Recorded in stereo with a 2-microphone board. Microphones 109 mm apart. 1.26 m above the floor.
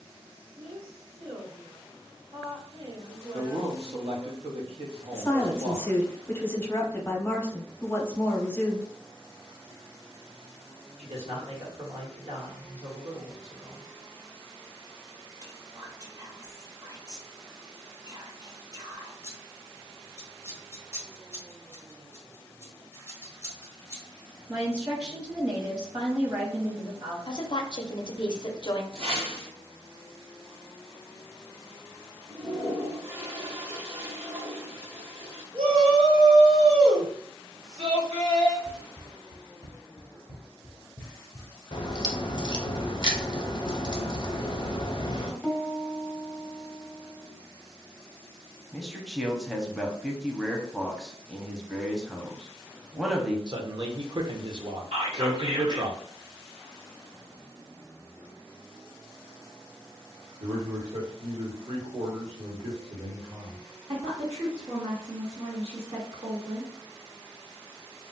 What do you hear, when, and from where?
0.6 s a woman speaking: 70° right (ahead or behind), 1.4 m
3.3 s a man speaking: 60° right (ahead or behind), 0.9 m
5.1 s a woman speaking: 20° left (ahead or behind), 0.7 m
11.0 s a man speaking: 70° right (ahead or behind), 1.2 m
15.4 s whispering: 35° right (ahead or behind), 0.7 m
19.2 s scissors: 25° right (ahead or behind), 1.0 m
24.5 s a woman speaking: 35° right (ahead or behind), 1.0 m
27.3 s a woman speaking: 45° left (ahead or behind), 0.5 m
28.9 s a whoosh: 60° right (ahead or behind), 0.6 m
32.3 s a toilet flushing: 20° right (ahead or behind), 1.0 m
35.5 s a shout: 70° right (ahead or behind), 1.4 m
38.6 s running footsteps: 40° right (ahead or behind), 1.8 m; by 41.6 s 15° left (ahead or behind), 1.3 m
41.7 s a crack: 50° left (ahead or behind), 0.6 m
45.4 s a piano: 5° left (ahead or behind), 1.0 m
48.7 s a man speaking: centre (ahead or behind), 0.6 m
53.5 s a man speaking: 45° right (ahead or behind), 0.6 m
54.9 s whispering: 75° right (ahead or behind), 1.5 m
60.4 s a man speaking: 65° right (ahead or behind), 1.2 m
63.9 s a woman speaking: 75° right (ahead or behind), 1.6 m